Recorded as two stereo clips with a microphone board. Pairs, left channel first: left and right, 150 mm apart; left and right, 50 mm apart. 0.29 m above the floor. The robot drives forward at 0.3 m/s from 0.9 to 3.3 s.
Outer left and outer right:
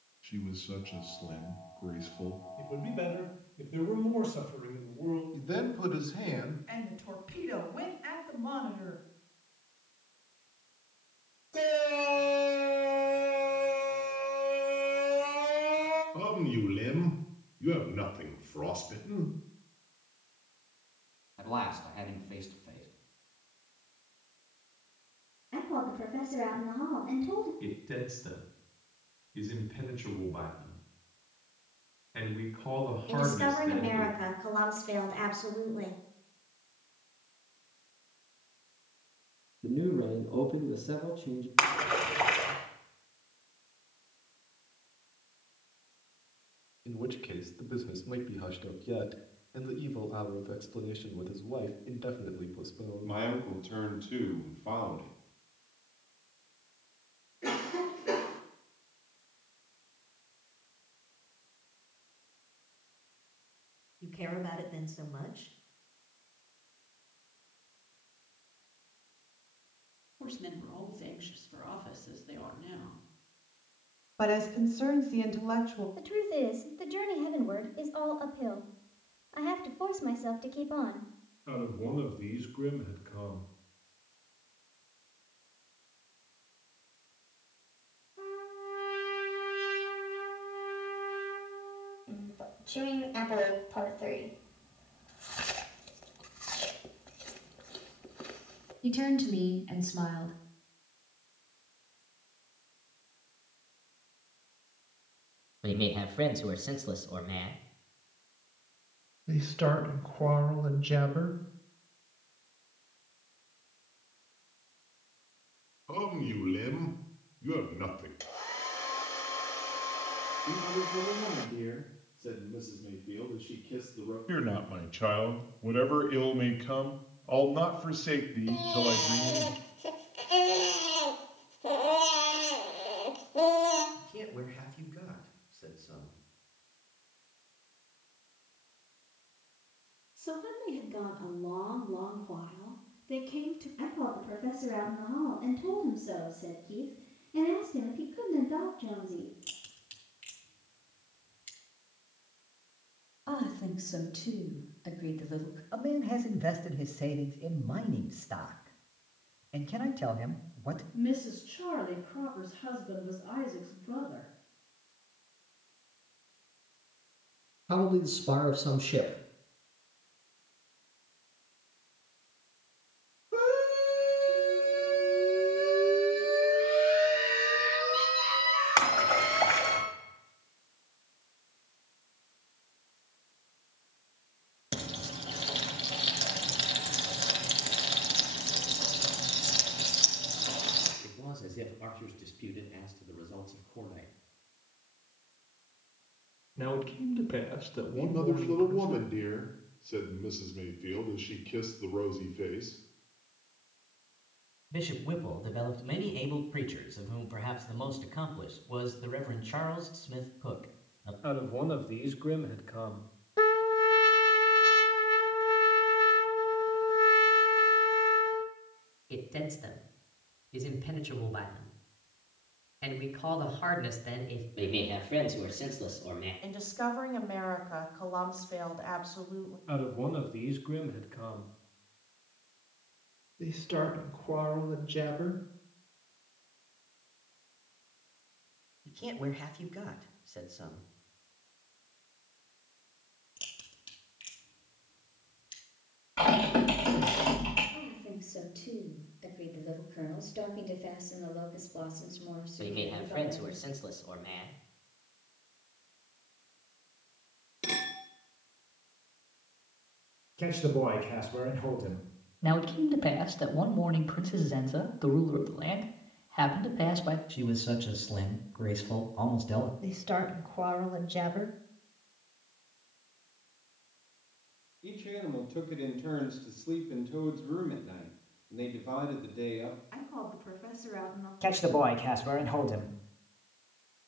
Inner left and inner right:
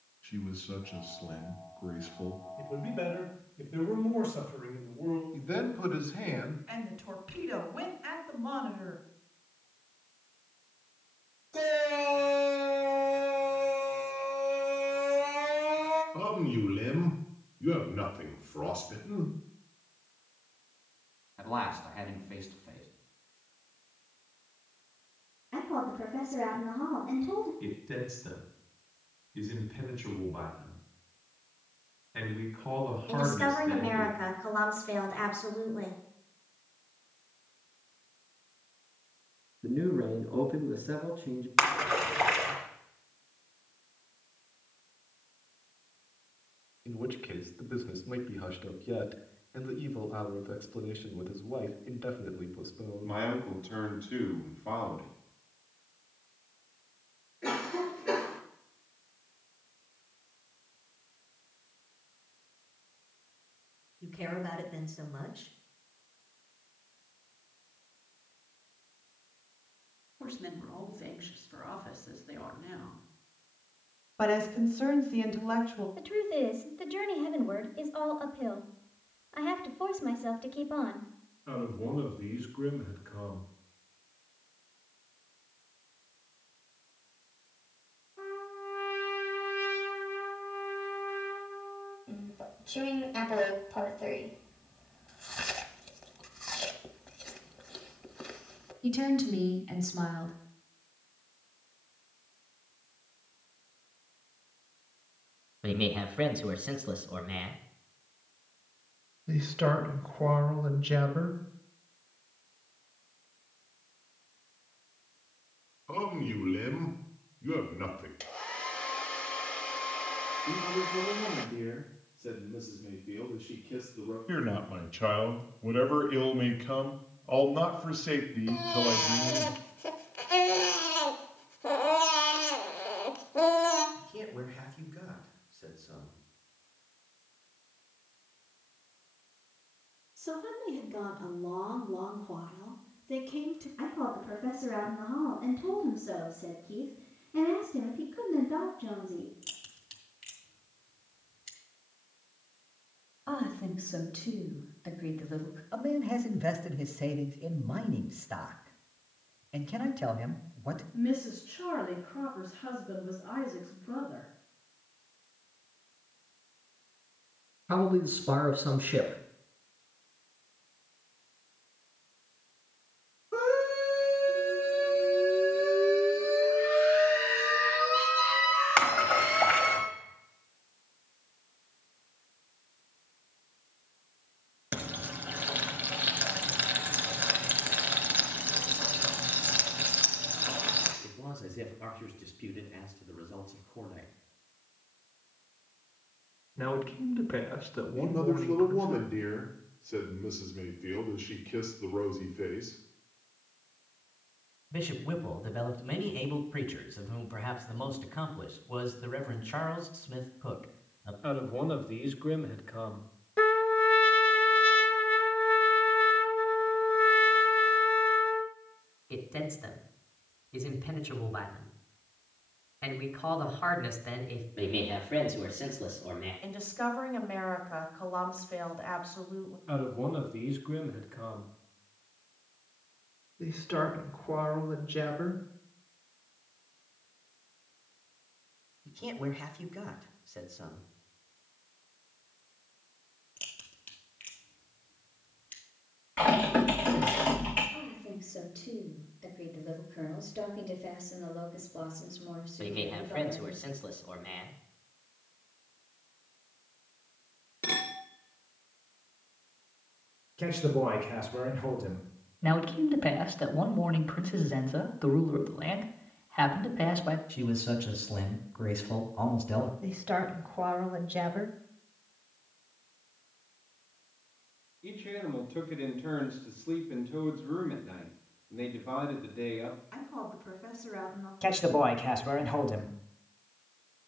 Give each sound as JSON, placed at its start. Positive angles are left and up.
{"t": 0.2, "sound": "a man speaking", "side_deg": 40, "distance_m": 3.0}
{"t": 2.6, "sound": "a man speaking", "side_deg": 50, "distance_m": 4.0}
{"t": 5.3, "sound": "a man speaking", "side_deg": 35, "distance_m": 1.4}
{"t": 6.7, "sound": "a woman speaking", "side_deg": -10, "distance_m": 2.5}
{"t": 11.5, "sound": "a shout", "side_deg": 15, "distance_m": 4.0}
{"t": 16.1, "sound": "a man speaking", "side_deg": 30, "distance_m": 4.0}
{"t": 21.4, "sound": "a man speaking", "side_deg": 30, "distance_m": 2.5}
{"t": 25.5, "sound": "a woman speaking", "side_deg": 25, "distance_m": 5.5}
{"t": 27.6, "sound": "a man speaking", "side_deg": 0, "distance_m": 2.5}
{"t": 33.1, "sound": "a woman speaking", "side_deg": 45, "distance_m": 4.0}
{"t": 39.6, "sound": "a man speaking", "side_deg": -35, "distance_m": 2.0}
{"t": 41.6, "sound": "a splash", "side_deg": 0, "distance_m": 2.0}
{"t": 46.9, "sound": "a man speaking", "side_deg": 35, "distance_m": 1.2}
{"t": 53.0, "sound": "a man speaking", "side_deg": 35, "distance_m": 3.5}
{"t": 57.4, "sound": "a cough", "side_deg": 20, "distance_m": 4.0}
{"t": 64.0, "sound": "a woman speaking", "side_deg": 15, "distance_m": 2.5}
{"t": 70.2, "sound": "a woman speaking", "side_deg": 60, "distance_m": 3.0}
{"t": 74.2, "sound": "a woman speaking", "side_deg": 25, "distance_m": 1.3}
{"t": 76.0, "sound": "a woman speaking", "side_deg": 30, "distance_m": 1.1}
{"t": 81.5, "sound": "a man speaking", "side_deg": 25, "distance_m": 3.5}
{"t": 88.2, "sound": "a trumpet", "side_deg": 45, "distance_m": 3.5}
{"t": 92.1, "sound": "chewing", "side_deg": 10, "distance_m": 0.9}
{"t": 98.8, "sound": "a woman speaking", "side_deg": 10, "distance_m": 1.8}
{"t": 105.6, "sound": "a man speaking", "side_deg": -30, "distance_m": 0.9}
{"t": 109.3, "sound": "a woman speaking", "side_deg": -5, "distance_m": 1.6}
{"t": 115.9, "sound": "a man speaking", "side_deg": 25, "distance_m": 2.0}
{"t": 118.2, "sound": "a hair dryer", "side_deg": 20, "distance_m": 0.8}
{"t": 120.5, "sound": "a man speaking", "side_deg": 35, "distance_m": 4.5}
{"t": 124.3, "sound": "a man speaking", "side_deg": 5, "distance_m": 1.3}
{"t": 128.5, "sound": "a baby crying", "side_deg": 50, "distance_m": 0.9}
{"t": 133.9, "sound": "a man speaking", "side_deg": 15, "distance_m": 4.0}
{"t": 140.2, "sound": "a woman speaking", "side_deg": 30, "distance_m": 5.0}
{"t": 143.8, "sound": "a woman speaking", "side_deg": 60, "distance_m": 3.5}
{"t": 149.4, "sound": "a crack", "side_deg": 10, "distance_m": 1.7}
{"t": 153.3, "sound": "a woman speaking", "side_deg": 30, "distance_m": 2.0}
{"t": 155.7, "sound": "a man speaking", "side_deg": -10, "distance_m": 1.1}
{"t": 160.9, "sound": "a woman speaking", "side_deg": 55, "distance_m": 4.5}
{"t": 167.7, "sound": "a man speaking", "side_deg": -40, "distance_m": 1.1}
{"t": 173.3, "sound": "a scream", "side_deg": 45, "distance_m": 3.5}
{"t": 178.8, "sound": "a splash", "side_deg": 25, "distance_m": 1.1}
{"t": 184.7, "sound": "frying", "side_deg": -35, "distance_m": 1.3}
{"t": 191.0, "sound": "a man speaking", "side_deg": 55, "distance_m": 5.0}
{"t": 196.6, "sound": "a man speaking", "side_deg": 50, "distance_m": 1.8}
{"t": 198.0, "sound": "a man speaking", "side_deg": 40, "distance_m": 4.0}
{"t": 204.7, "sound": "a man speaking", "side_deg": 45, "distance_m": 1.8}
{"t": 211.2, "sound": "a man speaking", "side_deg": 20, "distance_m": 1.1}
{"t": 213.4, "sound": "a trumpet", "side_deg": 30, "distance_m": 0.6}
{"t": 219.1, "sound": "a man speaking", "side_deg": 55, "distance_m": 1.7}
{"t": 224.6, "sound": "a man speaking", "side_deg": 40, "distance_m": 4.0}
{"t": 226.4, "sound": "a woman speaking", "side_deg": 30, "distance_m": 1.6}
{"t": 229.7, "sound": "a man speaking", "side_deg": 5, "distance_m": 1.9}
{"t": 233.4, "sound": "a woman speaking", "side_deg": 50, "distance_m": 2.5}
{"t": 238.8, "sound": "a man speaking", "side_deg": -5, "distance_m": 1.3}
{"t": 243.4, "sound": "a crack", "side_deg": 35, "distance_m": 1.7}
{"t": 246.2, "sound": "typing on a keyboard", "side_deg": 25, "distance_m": 3.5}
{"t": 247.7, "sound": "a woman speaking", "side_deg": 30, "distance_m": 5.5}
{"t": 252.6, "sound": "a man speaking", "side_deg": 25, "distance_m": 1.4}
{"t": 257.6, "sound": "a clink", "side_deg": 55, "distance_m": 3.0}
{"t": 260.4, "sound": "a man speaking", "side_deg": 25, "distance_m": 2.5}
{"t": 262.4, "sound": "a man speaking", "side_deg": 30, "distance_m": 1.1}
{"t": 267.3, "sound": "a man speaking", "side_deg": 40, "distance_m": 1.2}
{"t": 269.8, "sound": "a woman speaking", "side_deg": -25, "distance_m": 1.2}
{"t": 274.8, "sound": "a man speaking", "side_deg": 30, "distance_m": 4.0}
{"t": 279.9, "sound": "a woman speaking", "side_deg": 15, "distance_m": 3.0}
{"t": 281.4, "sound": "a man speaking", "side_deg": 20, "distance_m": 1.2}